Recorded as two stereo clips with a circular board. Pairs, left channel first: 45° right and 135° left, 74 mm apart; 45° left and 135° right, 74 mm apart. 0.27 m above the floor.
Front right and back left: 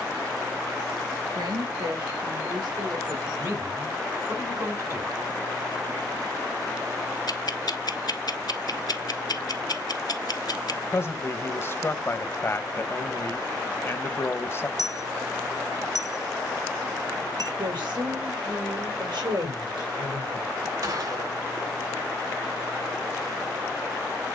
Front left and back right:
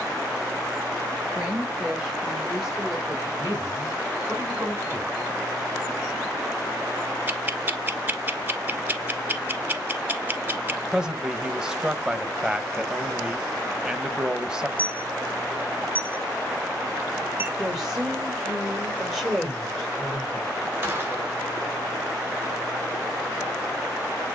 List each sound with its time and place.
1.4 s a woman speaking: 150° left, 5.5 m; by 3.3 s 140° left, 6 m
3.4 s a man speaking: 175° left, 3 m
7.3 s ticking: 70° right, 1.3 m
10.9 s a man speaking: 65° right, 1.1 m
14.8 s a dropped coin: 160° left, 1.1 m
17.6 s a woman speaking: 140° left, 6 m
20.8 s a gunshot: 165° left, 4 m